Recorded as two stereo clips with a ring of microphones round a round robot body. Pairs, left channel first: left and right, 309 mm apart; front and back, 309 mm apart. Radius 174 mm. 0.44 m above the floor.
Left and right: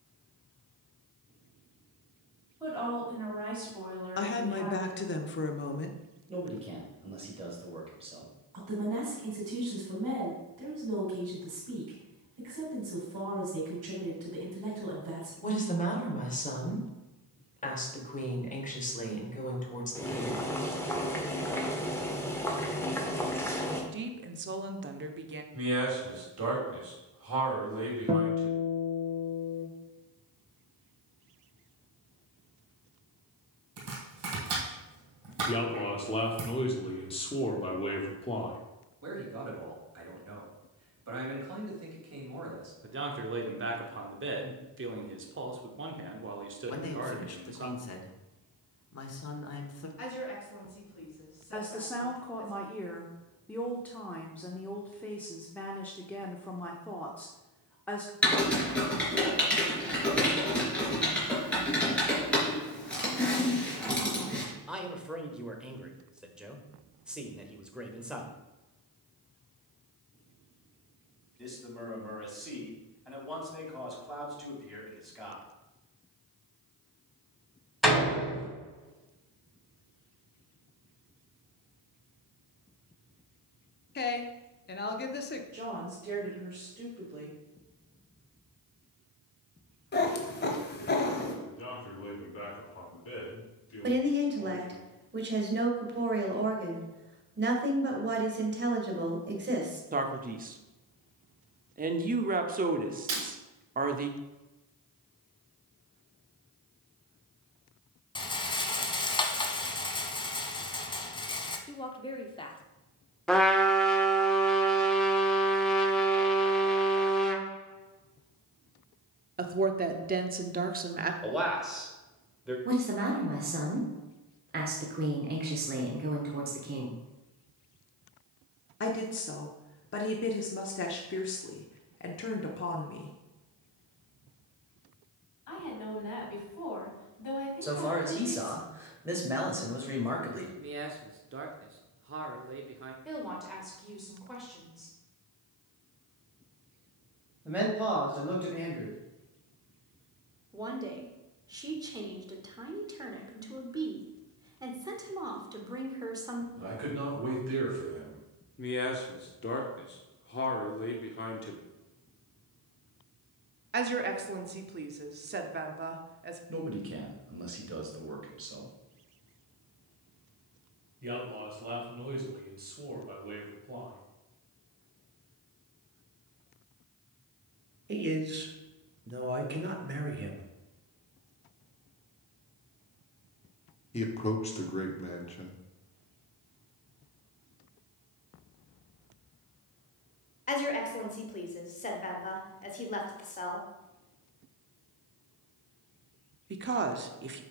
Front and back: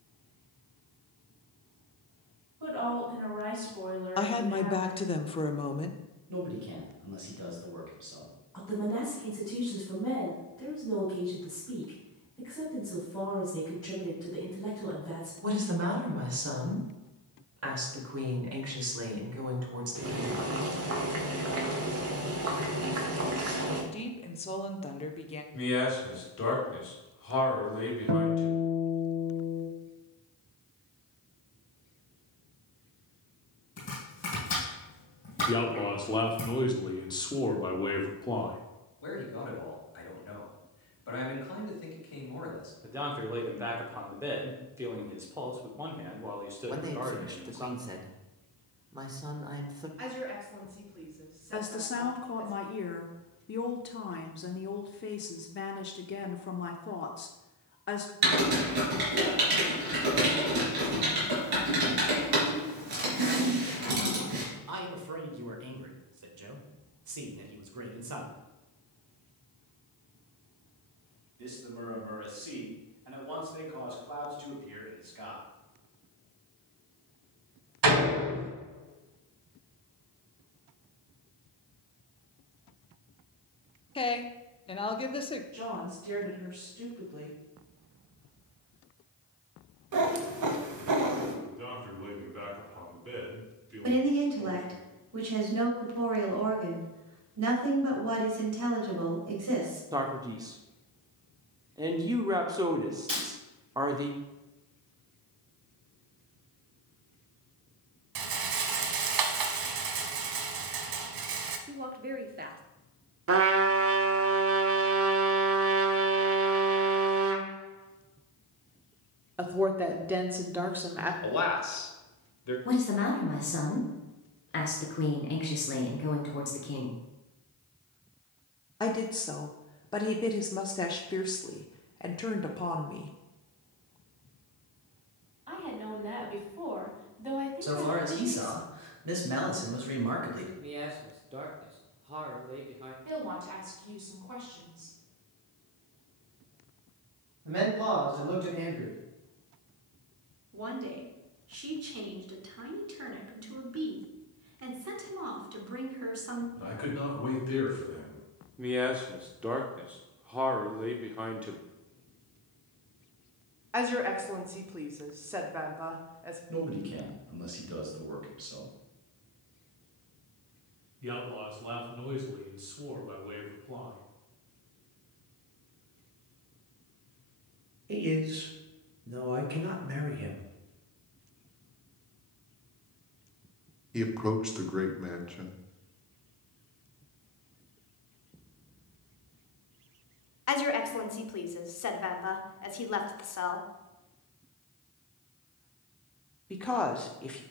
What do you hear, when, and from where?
2.6 s a woman speaking: 175° right, 3.5 m
4.2 s a woman speaking: 65° left, 0.9 m
6.3 s a man speaking: 160° right, 2.5 m
8.5 s a woman speaking: 85° right, 3.5 m
15.4 s a woman speaking: 150° left, 2 m
19.9 s boiling: 170° left, 1.5 m
23.9 s a woman speaking: 60° right, 0.9 m
25.5 s a man speaking: 45° right, 3 m
28.1 s a guitar: 165° right, 2 m
33.8 s chopping: 70° right, 3 m
35.5 s a man speaking: 55° left, 1.3 m
39.0 s a man speaking: 50° right, 2.5 m
42.8 s a man speaking: 105° right, 1.4 m
46.7 s a man speaking: 105° left, 1.4 m
50.0 s a woman speaking: 135° left, 4.5 m
51.5 s a woman speaking: 10° left, 0.9 m
58.2 s typing on a keyboard: 175° left, 3.5 m
64.7 s a man speaking: 175° right, 1.6 m
71.4 s a man speaking: straight behind, 4 m
77.8 s a door slam: straight behind, 3 m
84.0 s a woman speaking: 60° left, 0.9 m
85.5 s a woman speaking: 150° right, 2.5 m
89.9 s a cat meowing: 150° left, 1.3 m
91.5 s a man speaking: 135° left, 4.5 m
93.8 s a woman speaking: 145° right, 2 m
99.9 s a man speaking: 115° right, 0.9 m
103.1 s breaking glass: 105° right, 3.5 m
108.2 s a rattle: 165° left, 1.0 m
111.7 s a woman speaking: 150° left, 1.1 m
113.3 s a trumpet: 175° left, 1.1 m
119.4 s a woman speaking: 105° right, 0.9 m
121.2 s a man speaking: straight ahead, 1.8 m
122.7 s a woman speaking: 40° right, 1.1 m
128.8 s a woman speaking: 70° left, 0.8 m
135.5 s a woman speaking: 110° left, 3.5 m
137.6 s a man speaking: 170° right, 2.5 m
140.6 s a man speaking: 115° right, 1.0 m
143.1 s a woman speaking: straight behind, 1.9 m
147.4 s a man speaking: 175° right, 2.5 m
150.5 s a woman speaking: 165° right, 1.7 m
156.6 s a man speaking: 40° right, 1.9 m
158.6 s a man speaking: 95° left, 1.0 m
163.7 s a woman speaking: 105° right, 1.1 m
166.5 s a man speaking: 135° right, 2.0 m
171.0 s a man speaking: 150° right, 2.5 m
177.9 s a man speaking: 135° right, 1.6 m
183.9 s a man speaking: 95° left, 1.2 m
190.5 s a woman speaking: 25° left, 1.3 m
196.5 s a woman speaking: 85° right, 0.9 m